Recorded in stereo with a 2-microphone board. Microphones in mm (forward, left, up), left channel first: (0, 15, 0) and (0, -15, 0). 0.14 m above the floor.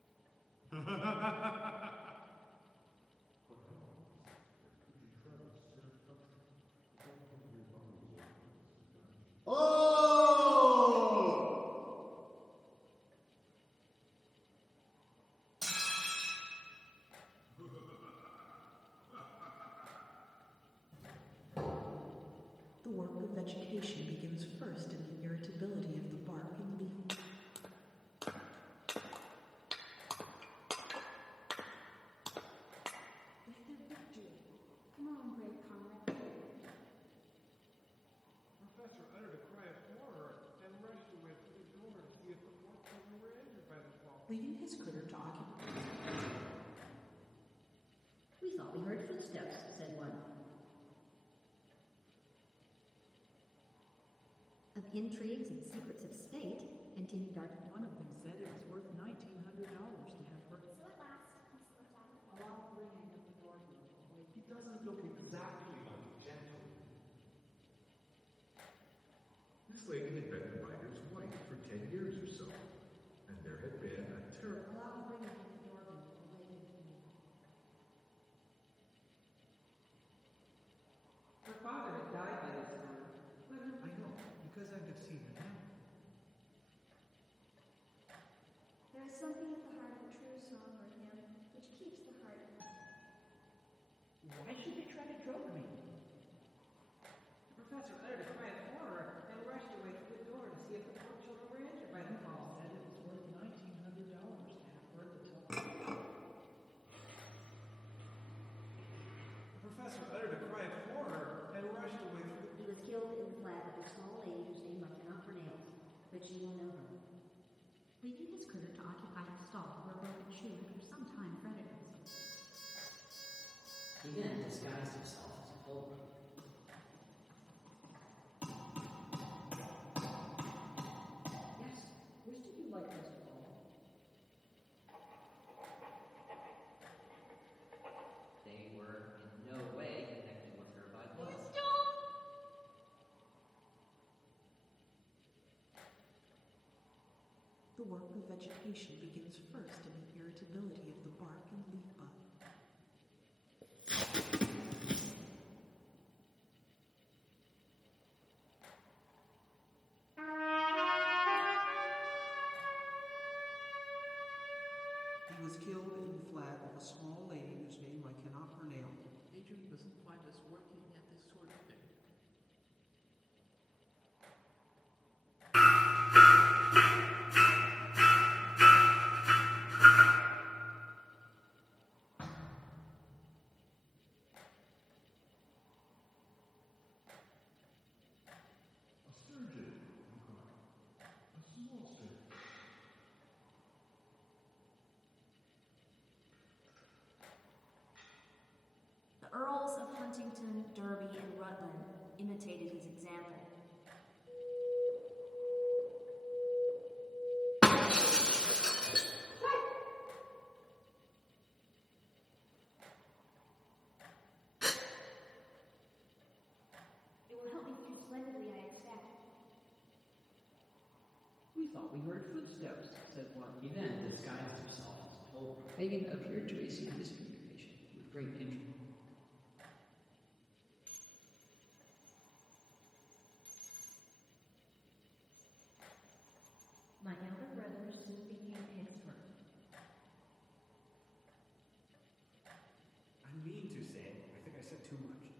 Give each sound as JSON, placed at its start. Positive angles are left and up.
{"t": 0.7, "sound": "laughter", "side_deg": 0, "distance_m": 1.2}
{"t": 3.5, "sound": "a man speaking", "side_deg": -60, "distance_m": 3.5}
{"t": 9.5, "sound": "a shout", "side_deg": 5, "distance_m": 2.5}
{"t": 15.6, "sound": "dishes clattering", "side_deg": 20, "distance_m": 3.0}
{"t": 17.4, "sound": "laughter", "side_deg": 20, "distance_m": 1.3}
{"t": 20.9, "sound": "a doorbell", "side_deg": 10, "distance_m": 4.5}
{"t": 22.8, "sound": "a woman speaking", "side_deg": -5, "distance_m": 2.0}
{"t": 27.1, "sound": "chopping", "side_deg": -20, "distance_m": 0.8}
{"t": 33.5, "sound": "a woman speaking", "side_deg": -25, "distance_m": 1.4}
{"t": 36.1, "sound": "hammering", "side_deg": -30, "distance_m": 0.9}
{"t": 38.5, "sound": "a man speaking", "side_deg": -50, "distance_m": 2.5}
{"t": 44.3, "sound": "a woman speaking", "side_deg": 15, "distance_m": 2.5}
{"t": 45.6, "sound": "a rattle", "side_deg": 45, "distance_m": 2.0}
{"t": 48.4, "sound": "a woman speaking", "side_deg": 40, "distance_m": 2.0}
{"t": 54.8, "sound": "a woman speaking", "side_deg": 15, "distance_m": 1.8}
{"t": 57.6, "sound": "a woman speaking", "side_deg": 20, "distance_m": 1.2}
{"t": 60.7, "sound": "a woman speaking", "side_deg": 10, "distance_m": 3.5}
{"t": 62.3, "sound": "a woman speaking", "side_deg": -45, "distance_m": 4.0}
{"t": 64.3, "sound": "a man speaking", "side_deg": -70, "distance_m": 4.5}
{"t": 69.7, "sound": "a man speaking", "side_deg": 45, "distance_m": 2.0}
{"t": 74.7, "sound": "a woman speaking", "side_deg": -15, "distance_m": 1.8}
{"t": 81.5, "sound": "a woman speaking", "side_deg": -70, "distance_m": 3.5}
{"t": 83.8, "sound": "a man speaking", "side_deg": -25, "distance_m": 1.5}
{"t": 88.9, "sound": "a woman speaking", "side_deg": -25, "distance_m": 1.6}
{"t": 92.6, "sound": "a guitar", "side_deg": -75, "distance_m": 3.5}
{"t": 94.2, "sound": "a man speaking", "side_deg": -50, "distance_m": 2.5}
{"t": 97.5, "sound": "a man speaking", "side_deg": -50, "distance_m": 1.7}
{"t": 101.9, "sound": "a woman speaking", "side_deg": -35, "distance_m": 3.5}
{"t": 105.5, "sound": "dishes clattering", "side_deg": -20, "distance_m": 0.8}
{"t": 106.8, "sound": "a squeak", "side_deg": -55, "distance_m": 2.0}
{"t": 109.5, "sound": "a man speaking", "side_deg": 10, "distance_m": 3.0}
{"t": 112.6, "sound": "a woman speaking", "side_deg": -50, "distance_m": 1.9}
{"t": 118.0, "sound": "a woman speaking", "side_deg": 40, "distance_m": 1.8}
{"t": 122.1, "sound": "an alarm clock", "side_deg": -5, "distance_m": 4.5}
{"t": 124.0, "sound": "a man speaking", "side_deg": 0, "distance_m": 5.0}
{"t": 126.4, "sound": "typing on a keyboard", "side_deg": -60, "distance_m": 4.0}
{"t": 131.6, "sound": "a man speaking", "side_deg": -30, "distance_m": 3.0}
{"t": 134.9, "sound": "writing", "side_deg": -65, "distance_m": 1.9}
{"t": 138.4, "sound": "a man speaking", "side_deg": -60, "distance_m": 3.0}
{"t": 141.2, "sound": "crying", "side_deg": 25, "distance_m": 0.5}
{"t": 147.8, "sound": "a woman speaking", "side_deg": -15, "distance_m": 1.0}
{"t": 153.6, "sound": "tape being pulled", "side_deg": 35, "distance_m": 0.8}
{"t": 160.2, "sound": "a trumpet", "side_deg": -30, "distance_m": 3.0}
{"t": 161.7, "sound": "a trumpet", "side_deg": -10, "distance_m": 1.2}
{"t": 165.3, "sound": "a woman speaking", "side_deg": -5, "distance_m": 1.3}
{"t": 169.3, "sound": "a woman speaking", "side_deg": 0, "distance_m": 1.4}
{"t": 175.5, "sound": "hammering", "side_deg": 5, "distance_m": 0.8}
{"t": 182.2, "sound": "knocking", "side_deg": 45, "distance_m": 2.5}
{"t": 189.1, "sound": "a man speaking", "side_deg": -55, "distance_m": 2.5}
{"t": 192.3, "sound": "a dropped coin", "side_deg": -30, "distance_m": 3.5}
{"t": 199.2, "sound": "a woman speaking", "side_deg": 5, "distance_m": 1.1}
{"t": 204.3, "sound": "an alarm", "side_deg": 25, "distance_m": 3.5}
{"t": 207.6, "sound": "breaking glass", "side_deg": 30, "distance_m": 0.9}
{"t": 214.6, "sound": "a gasp", "side_deg": 15, "distance_m": 0.5}
{"t": 217.3, "sound": "a woman speaking", "side_deg": -70, "distance_m": 3.0}
{"t": 221.6, "sound": "a woman speaking", "side_deg": -65, "distance_m": 2.5}
{"t": 223.6, "sound": "a man speaking", "side_deg": -55, "distance_m": 3.5}
{"t": 225.8, "sound": "a man speaking", "side_deg": -20, "distance_m": 3.0}
{"t": 230.9, "sound": "dishes clattering", "side_deg": 40, "distance_m": 1.6}
{"t": 237.0, "sound": "a woman speaking", "side_deg": -45, "distance_m": 2.5}
{"t": 243.2, "sound": "a man speaking", "side_deg": 10, "distance_m": 2.0}